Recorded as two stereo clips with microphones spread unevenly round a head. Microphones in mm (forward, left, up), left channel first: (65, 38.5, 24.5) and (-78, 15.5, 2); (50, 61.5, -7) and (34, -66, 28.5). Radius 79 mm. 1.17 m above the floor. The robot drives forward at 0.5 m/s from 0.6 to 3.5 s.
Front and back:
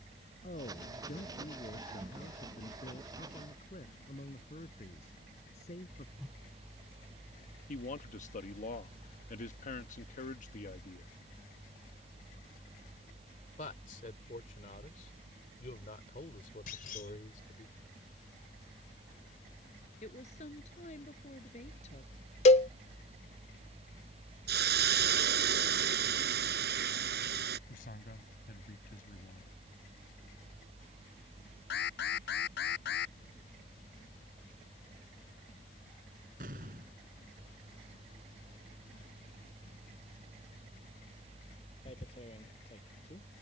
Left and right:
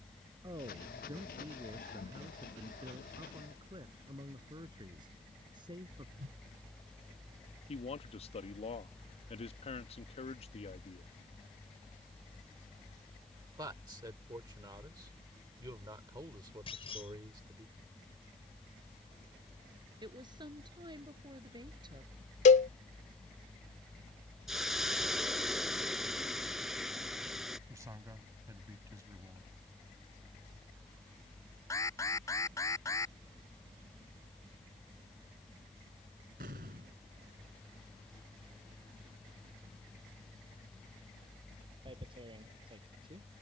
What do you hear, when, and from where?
0.4 s a man speaking: 40° right
6.2 s a whoosh: 85° right
7.7 s a man speaking: 45° left
13.6 s a man speaking: 40° right
16.7 s a clunk: 35° left
20.0 s a woman speaking: 40° right
22.4 s a cowbell: 45° left
24.5 s a hiss: straight behind
27.7 s a man speaking: 30° right
31.7 s an alarm: 15° left
36.4 s an explosion: 125° right
41.9 s tearing paper: 45° right